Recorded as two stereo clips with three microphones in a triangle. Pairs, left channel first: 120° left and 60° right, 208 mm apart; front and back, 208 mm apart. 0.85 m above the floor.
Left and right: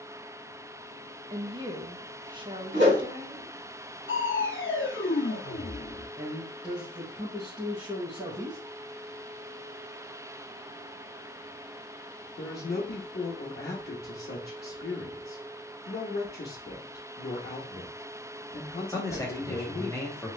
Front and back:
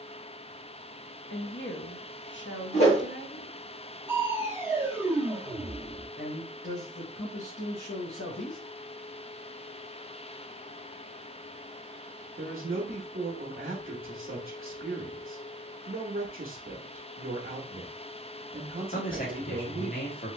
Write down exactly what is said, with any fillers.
And you, shall we go together? And does the compass still show southeast? There is no before or after to such experience. No retrospect, your outlook. And Compass consequently, Executive, we may have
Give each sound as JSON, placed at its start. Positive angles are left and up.
{"t": 1.3, "sound": "a woman speaking", "azimuth_deg": 5, "distance_m": 0.7}
{"t": 2.7, "sound": "a whoosh", "azimuth_deg": -55, "distance_m": 1.7}
{"t": 4.1, "sound": "crushing", "azimuth_deg": 105, "distance_m": 0.6}
{"t": 6.2, "sound": "a man speaking", "azimuth_deg": 5, "distance_m": 1.0}
{"t": 12.4, "sound": "a man speaking", "azimuth_deg": 145, "distance_m": 0.7}
{"t": 18.9, "sound": "a man speaking", "azimuth_deg": 45, "distance_m": 1.1}